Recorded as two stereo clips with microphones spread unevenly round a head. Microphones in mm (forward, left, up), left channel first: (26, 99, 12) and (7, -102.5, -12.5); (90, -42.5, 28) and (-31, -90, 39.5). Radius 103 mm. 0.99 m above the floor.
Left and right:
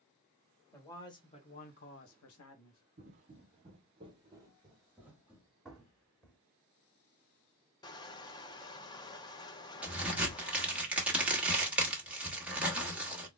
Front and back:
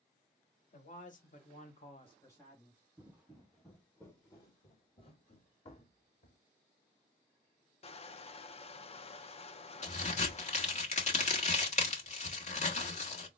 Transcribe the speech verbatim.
There was but one cause for sadness.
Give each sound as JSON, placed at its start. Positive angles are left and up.
{"t": 0.7, "sound": "a man speaking", "azimuth_deg": 5, "distance_m": 1.5}
{"t": 3.0, "sound": "footsteps", "azimuth_deg": -115, "distance_m": 1.1}
{"t": 7.8, "sound": "crushing", "azimuth_deg": 10, "distance_m": 0.6}
{"t": 9.8, "sound": "a crack", "azimuth_deg": -10, "distance_m": 1.1}